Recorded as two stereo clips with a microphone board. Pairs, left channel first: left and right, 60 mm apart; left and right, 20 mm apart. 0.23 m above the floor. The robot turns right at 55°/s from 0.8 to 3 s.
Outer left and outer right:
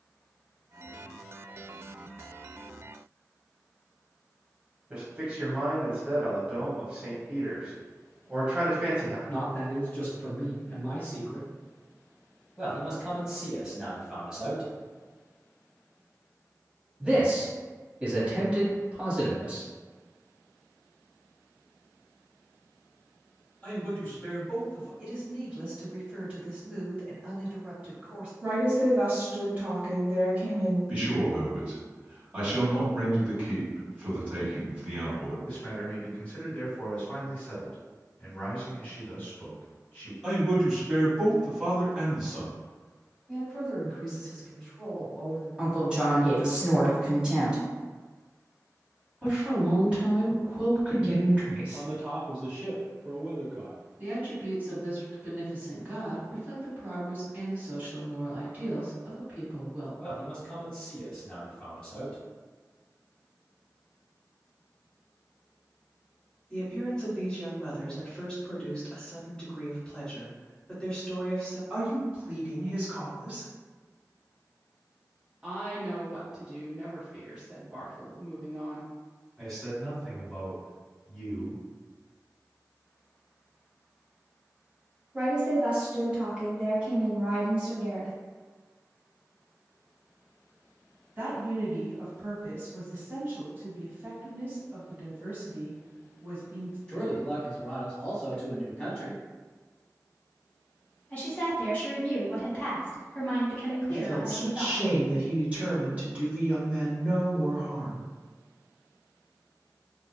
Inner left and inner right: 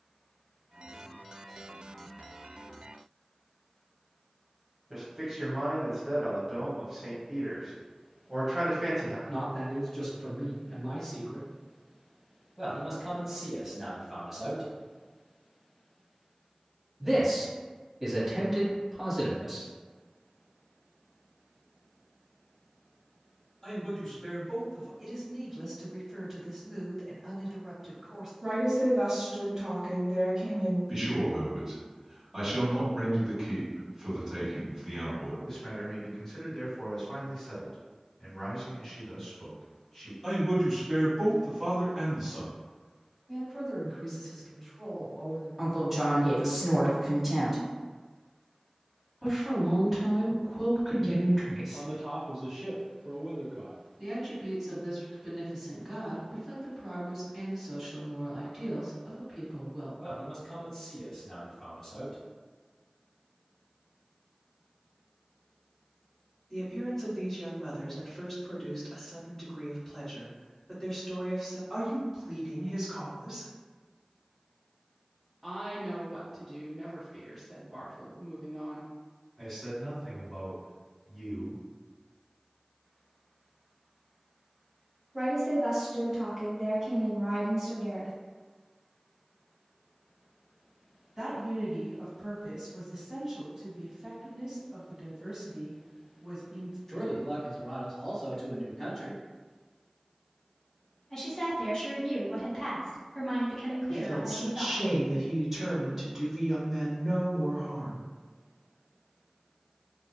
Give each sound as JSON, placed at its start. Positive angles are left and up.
{"t": 4.9, "sound": "a man speaking", "side_deg": -20, "distance_m": 1.0}
{"t": 9.3, "sound": "a man speaking", "side_deg": 30, "distance_m": 1.3}
{"t": 12.6, "sound": "a man speaking", "side_deg": -10, "distance_m": 1.0}
{"t": 17.0, "sound": "a man speaking", "side_deg": -20, "distance_m": 1.0}
{"t": 23.6, "sound": "a man speaking", "side_deg": 30, "distance_m": 1.7}
{"t": 25.0, "sound": "a woman speaking", "side_deg": -20, "distance_m": 1.3}
{"t": 28.4, "sound": "a woman speaking", "side_deg": -25, "distance_m": 1.0}
{"t": 30.9, "sound": "a man speaking", "side_deg": -25, "distance_m": 1.4}
{"t": 35.5, "sound": "a man speaking", "side_deg": 30, "distance_m": 1.6}
{"t": 40.2, "sound": "a man speaking", "side_deg": -5, "distance_m": 1.1}
{"t": 43.3, "sound": "a woman speaking", "side_deg": 5, "distance_m": 1.9}
{"t": 45.6, "sound": "a woman speaking", "side_deg": -15, "distance_m": 1.2}
{"t": 49.2, "sound": "a woman speaking", "side_deg": -20, "distance_m": 1.6}
{"t": 51.7, "sound": "a man speaking", "side_deg": -15, "distance_m": 1.0}
{"t": 54.0, "sound": "a woman speaking", "side_deg": -30, "distance_m": 1.3}
{"t": 60.0, "sound": "a man speaking", "side_deg": 15, "distance_m": 1.8}
{"t": 66.5, "sound": "a woman speaking", "side_deg": 15, "distance_m": 1.4}
{"t": 71.7, "sound": "a woman speaking", "side_deg": -30, "distance_m": 1.4}
{"t": 75.4, "sound": "a woman speaking", "side_deg": -10, "distance_m": 1.0}
{"t": 79.4, "sound": "a man speaking", "side_deg": 10, "distance_m": 1.8}
{"t": 85.1, "sound": "a woman speaking", "side_deg": -15, "distance_m": 1.5}
{"t": 91.2, "sound": "a woman speaking", "side_deg": -35, "distance_m": 1.4}
{"t": 96.9, "sound": "a man speaking", "side_deg": 15, "distance_m": 1.4}
{"t": 101.1, "sound": "a woman speaking", "side_deg": 25, "distance_m": 1.4}
{"t": 103.9, "sound": "a woman speaking", "side_deg": -25, "distance_m": 1.2}